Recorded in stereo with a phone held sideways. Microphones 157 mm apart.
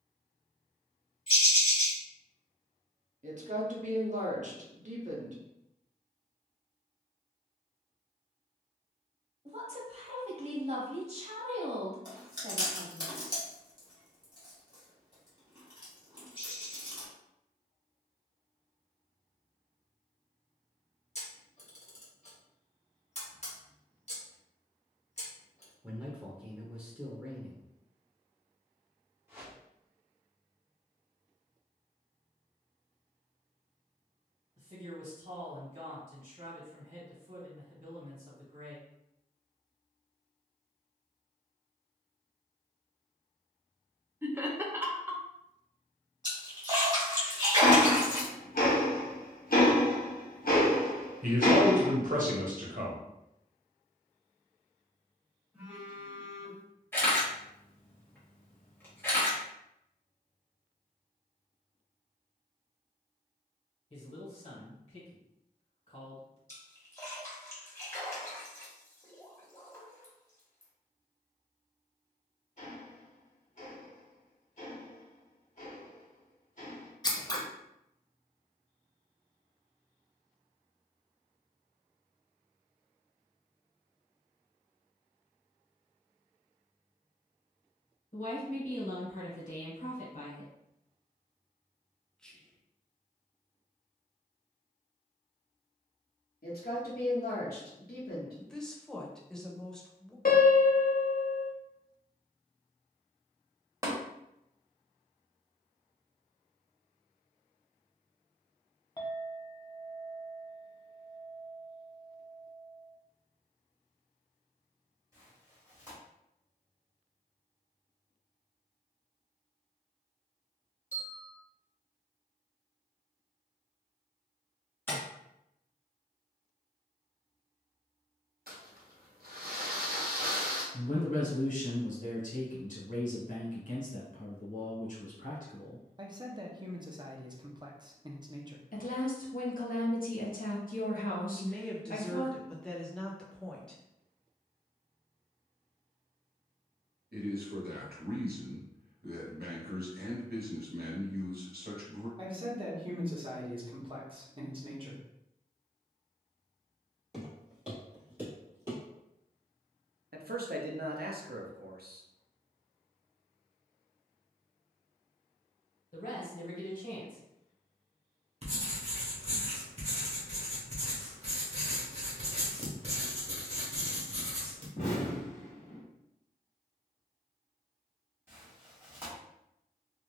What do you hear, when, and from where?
1.3 s a bird: 40° left (ahead or behind), 1.7 m
3.2 s a woman speaking: 50° right (ahead or behind), 0.7 m
9.4 s a woman speaking: 45° right (ahead or behind), 0.9 m
12.1 s chewing: 25° right (ahead or behind), 1.1 m
16.3 s a bird: 30° left (ahead or behind), 1.4 m
21.1 s a camera shutter: 45° left (ahead or behind), 1.0 m
25.8 s a man speaking: 10° right (ahead or behind), 0.5 m
29.3 s a whoosh: 15° right (ahead or behind), 1.1 m
34.6 s a man speaking: 45° right (ahead or behind), 1.3 m
44.2 s laughter: 15° right (ahead or behind), 0.6 m
46.2 s a splash: 30° right (ahead or behind), 1.4 m
47.6 s ticking: 70° left (ahead or behind), 0.7 m
51.2 s a man speaking: 60° right (ahead or behind), 1.0 m
55.5 s a phone buzzing: 10° right (ahead or behind), 1.2 m
56.9 s a camera shutter: 15° left (ahead or behind), 1.2 m
63.9 s a man speaking: 45° left (ahead or behind), 1.3 m
66.5 s a splash: 20° left (ahead or behind), 1.1 m
72.6 s ticking: 50° left (ahead or behind), 1.2 m
77.0 s scissors: 25° left (ahead or behind), 0.5 m
88.1 s a woman speaking: 55° left (ahead or behind), 1.2 m
92.2 s whispering: 5° left (ahead or behind), 0.6 m
96.4 s a woman speaking: 75° left (ahead or behind), 0.8 m
98.4 s a woman speaking: 5° left (ahead or behind), 0.6 m
100.2 s a piano: 70° left (ahead or behind), 0.6 m
103.8 s tapping: 20° right (ahead or behind), 1.0 m
109.0 s a clink: 25° left (ahead or behind), 0.6 m
115.1 s tearing paper: 20° right (ahead or behind), 1.5 m
120.9 s a bell: 55° left (ahead or behind), 0.9 m
124.9 s tapping: 15° left (ahead or behind), 1.1 m
128.5 s crumpling: 75° right (ahead or behind), 0.7 m
130.7 s a man speaking: 55° left (ahead or behind), 1.1 m
136.0 s a man speaking: 30° right (ahead or behind), 0.5 m
138.7 s a woman speaking: 65° left (ahead or behind), 0.8 m
141.3 s a woman speaking: 5° left (ahead or behind), 0.8 m
147.1 s a man speaking: 85° right, 0.9 m
152.2 s a man speaking: 35° right (ahead or behind), 1.0 m
157.1 s footsteps: centre (ahead or behind), 1.7 m; by 158.8 s 20° right (ahead or behind), 1.5 m
160.1 s a man speaking: 85° right, 0.6 m
165.9 s a man speaking: 60° left (ahead or behind), 1.2 m
168.4 s writing: 45° right (ahead or behind), 0.7 m
174.8 s an explosion: 50° left (ahead or behind), 1.0 m
178.3 s tearing paper: 15° right (ahead or behind), 1.3 m